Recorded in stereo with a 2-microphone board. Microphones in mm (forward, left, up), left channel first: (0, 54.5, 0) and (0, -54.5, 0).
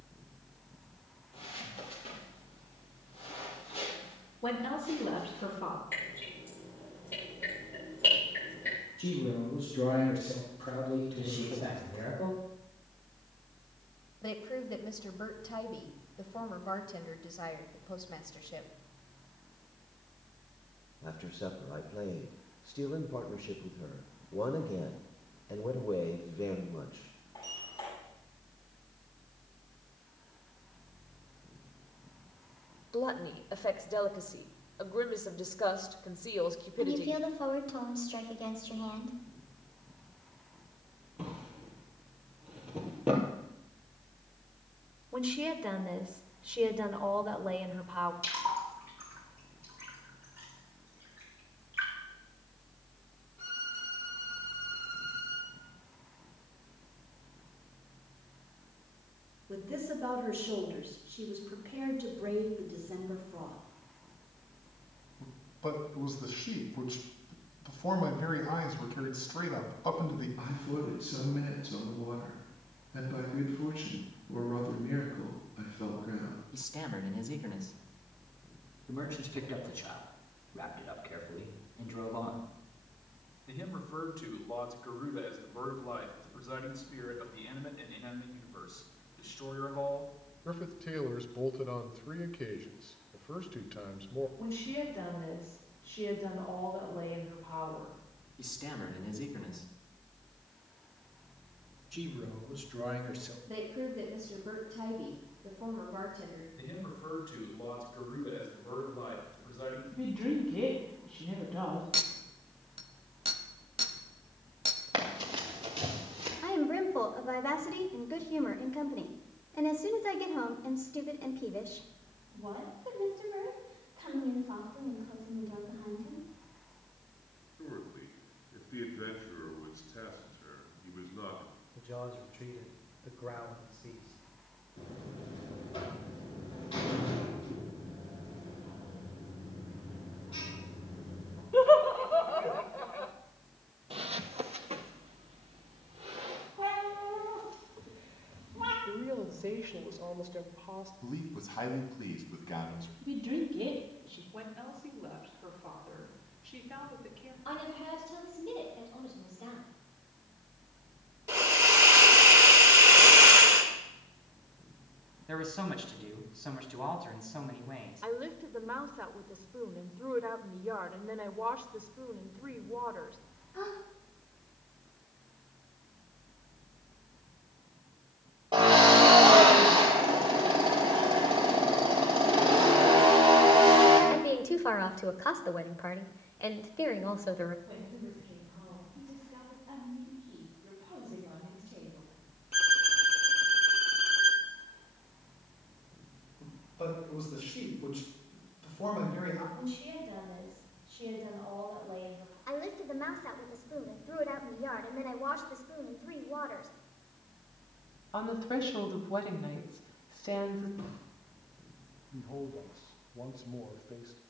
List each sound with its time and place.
1.3 s footsteps: 60° left (ahead or behind), 8 m; by 5.4 s 75° left (ahead or behind), 10 m
4.4 s a woman speaking: 80° left, 5 m
5.9 s dripping: 20° left (ahead or behind), 9.5 m
9.0 s a man speaking: 60° left (ahead or behind), 3 m
11.2 s a man speaking: 55° left (ahead or behind), 6.5 m
14.2 s a woman speaking: 40° left (ahead or behind), 1.3 m
21.0 s a man speaking: 35° left (ahead or behind), 1.1 m
27.4 s a sliding door: 45° left (ahead or behind), 9 m
32.9 s a woman speaking: 40° left (ahead or behind), 1.0 m
36.8 s a woman speaking: 40° left (ahead or behind), 1.7 m
41.2 s a drawer: 10° right (ahead or behind), 3 m
45.1 s a woman speaking: 10° right (ahead or behind), 1.2 m
48.2 s a splash: 20° right (ahead or behind), 5.5 m
53.4 s a violin: 20° left (ahead or behind), 8.5 m
59.5 s a woman speaking: 20° right (ahead or behind), 5.5 m
65.2 s a man speaking: 50° left (ahead or behind), 2.5 m
70.4 s a man speaking: 70° left (ahead or behind), 3.5 m
76.5 s a man speaking: 35° left (ahead or behind), 2 m
78.9 s a man speaking: 25° left (ahead or behind), 4 m
83.5 s a man speaking: 35° left (ahead or behind), 2.5 m
90.5 s a man speaking: 5° left (ahead or behind), 1.3 m
94.4 s a woman speaking: 25° left (ahead or behind), 7 m
98.4 s a man speaking: 45° left (ahead or behind), 3 m
101.9 s a man speaking: centre (ahead or behind), 4 m
103.5 s a woman speaking: 30° right (ahead or behind), 4 m
106.6 s a man speaking: 45° left (ahead or behind), 6.5 m
109.9 s a woman speaking: 5° left (ahead or behind), 3.5 m
111.9 s a clink: 60° right (ahead or behind), 1.0 m
114.9 s running footsteps: 40° right (ahead or behind), 3 m; by 116.3 s 50° right (ahead or behind), 4.5 m
116.4 s a woman speaking: 20° left (ahead or behind), 1.3 m
122.3 s a woman speaking: 40° right (ahead or behind), 9 m
127.6 s a man speaking: 35° left (ahead or behind), 5 m
131.8 s a man speaking: 15° left (ahead or behind), 1.5 m
134.8 s a buzzer: 55° left (ahead or behind), 5.5 m
141.5 s laughter: 20° left (ahead or behind), 1.1 m
143.9 s footsteps: 65° right (ahead or behind), 0.7 m; by 146.5 s 55° right (ahead or behind), 3 m
146.6 s a cat meowing: 45° right (ahead or behind), 8.5 m
148.8 s a woman speaking: 30° right (ahead or behind), 1.5 m
151.0 s a man speaking: 45° left (ahead or behind), 2.5 m
153.0 s a woman speaking: 40° right (ahead or behind), 5.5 m
154.3 s a woman speaking: 5° right (ahead or behind), 6 m
157.4 s a woman speaking: 80° left, 9 m
161.3 s a hiss: 25° right (ahead or behind), 1.6 m
165.3 s a man speaking: 5° left (ahead or behind), 2.5 m
168.0 s a woman speaking: 15° right (ahead or behind), 0.9 m
173.5 s a gasp: 20° left (ahead or behind), 3 m
178.5 s a drill: 45° right (ahead or behind), 8.5 m
184.1 s a woman speaking: 25° left (ahead or behind), 1.0 m
187.7 s a woman speaking: 30° right (ahead or behind), 6.5 m
192.5 s a violin: 70° left (ahead or behind), 1.8 m
196.4 s a man speaking: 70° left (ahead or behind), 7.5 m
199.6 s a woman speaking: 45° right (ahead or behind), 7 m
202.5 s a woman speaking: 30° left (ahead or behind), 1.3 m
208.1 s a woman speaking: 45° left (ahead or behind), 2 m
210.8 s a drawer: 20° right (ahead or behind), 3 m
212.1 s a man speaking: 35° left (ahead or behind), 1.8 m